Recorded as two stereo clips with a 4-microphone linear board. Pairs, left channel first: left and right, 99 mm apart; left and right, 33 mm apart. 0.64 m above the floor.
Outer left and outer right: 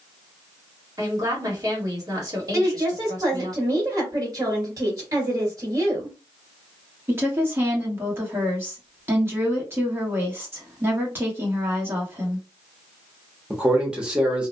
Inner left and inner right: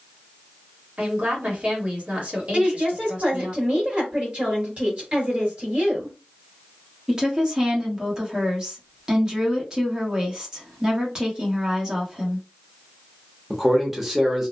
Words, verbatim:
I am glad my family is not so It is anxious to just as thrust me pleasant to off. me to have pretty children to teach as it is to you. He took his hand in both of hers and drew it to her waist, never taking her eyes off him. According to Sarah's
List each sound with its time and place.
1.0 s a woman speaking: 35° right (ahead or behind), 1.4 m
2.5 s a woman speaking: 35° right (ahead or behind), 1.8 m
7.1 s a woman speaking: 25° right (ahead or behind), 1.2 m
13.5 s a man speaking: 10° right (ahead or behind), 0.9 m